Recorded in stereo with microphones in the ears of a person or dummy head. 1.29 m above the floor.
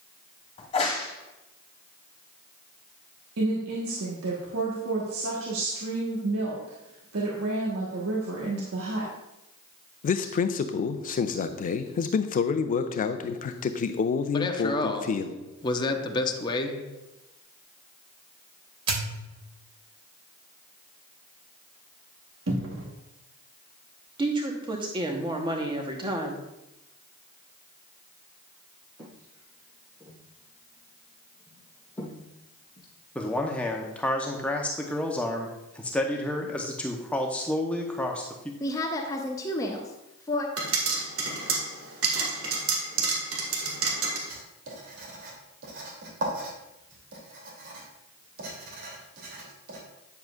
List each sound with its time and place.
0.6 s a crack: 35° left (ahead or behind), 1.6 m
3.4 s a woman speaking: 75° right (ahead or behind), 1.4 m
10.0 s a man speaking: 50° left (ahead or behind), 0.5 m
14.3 s a man speaking: 20° left (ahead or behind), 0.8 m
18.9 s a pop: 35° right (ahead or behind), 3 m
22.5 s a cupboard door: 80° right, 1.4 m
24.2 s a woman speaking: 20° right (ahead or behind), 1.1 m
29.0 s footsteps: 25° right (ahead or behind), 3.5 m; by 32.9 s 20° left (ahead or behind), 2.5 m
33.1 s a man speaking: 10° left (ahead or behind), 0.8 m
38.6 s a woman speaking: 20° left (ahead or behind), 0.7 m
40.6 s a pop: 75° right (ahead or behind), 2 m
44.3 s writing: 70° right (ahead or behind), 2.5 m